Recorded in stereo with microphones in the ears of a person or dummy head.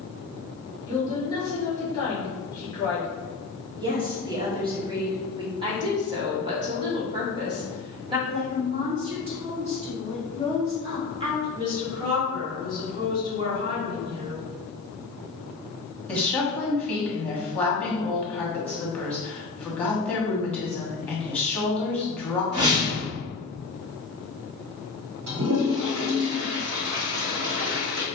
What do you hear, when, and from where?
0.8 s a woman speaking: 20° left (ahead or behind), 1.8 m
3.8 s a woman speaking: 25° right (ahead or behind), 1.1 m
5.6 s a woman speaking: 25° right (ahead or behind), 1.1 m
8.3 s a woman speaking: 30° right (ahead or behind), 1.5 m
11.6 s a woman speaking: 30° right (ahead or behind), 1.3 m
16.1 s a woman speaking: 10° left (ahead or behind), 1.4 m
22.5 s a whoosh: 30° right (ahead or behind), 1.0 m
25.3 s a toilet flushing: 55° right (ahead or behind), 1.2 m